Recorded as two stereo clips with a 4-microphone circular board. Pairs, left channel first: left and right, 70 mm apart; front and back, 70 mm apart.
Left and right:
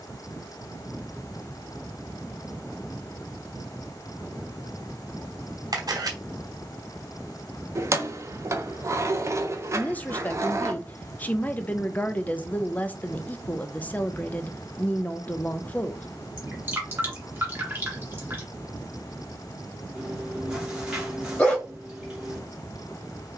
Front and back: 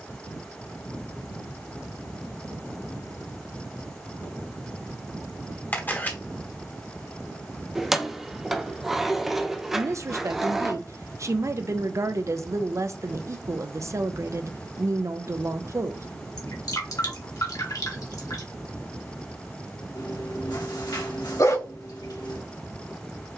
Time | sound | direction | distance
5.7 | a camera shutter | 60° right | 1.2 m
7.8 | keys jangling | 95° right | 0.7 m
9.7 | a woman speaking | 150° left | 0.6 m
16.4 | dripping | 30° right | 1.6 m
19.9 | chewing | 10° right | 2 m
21.4 | a dog barking | 20° left | 2 m